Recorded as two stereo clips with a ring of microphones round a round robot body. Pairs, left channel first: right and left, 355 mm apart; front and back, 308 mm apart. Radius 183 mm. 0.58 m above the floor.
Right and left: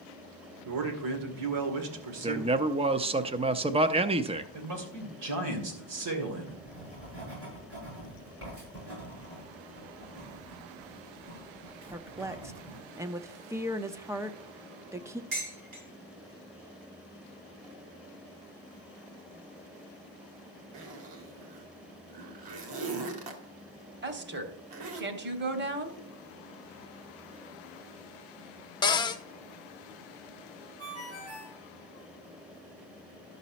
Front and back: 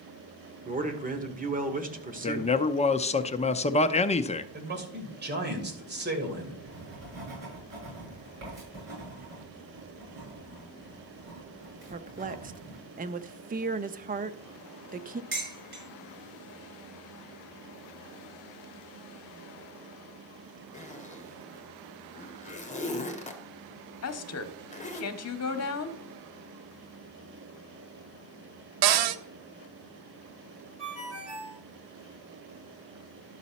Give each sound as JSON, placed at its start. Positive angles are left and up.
{"t": 0.7, "sound": "a man speaking", "azimuth_deg": 115, "distance_m": 1.9}
{"t": 2.2, "sound": "a man speaking", "azimuth_deg": 40, "distance_m": 0.6}
{"t": 4.5, "sound": "a man speaking", "azimuth_deg": 125, "distance_m": 3.0}
{"t": 6.7, "sound": "writing", "azimuth_deg": 145, "distance_m": 7.0}
{"t": 11.9, "sound": "a woman speaking", "azimuth_deg": 165, "distance_m": 0.6}
{"t": 15.3, "sound": "dishes clattering", "azimuth_deg": 125, "distance_m": 5.5}
{"t": 20.7, "sound": "a zipper", "azimuth_deg": 65, "distance_m": 2.0}
{"t": 24.0, "sound": "a woman speaking", "azimuth_deg": 30, "distance_m": 1.3}
{"t": 28.8, "sound": "a cupboard door", "azimuth_deg": -170, "distance_m": 0.6}
{"t": 30.8, "sound": "a ringtone", "azimuth_deg": 140, "distance_m": 5.0}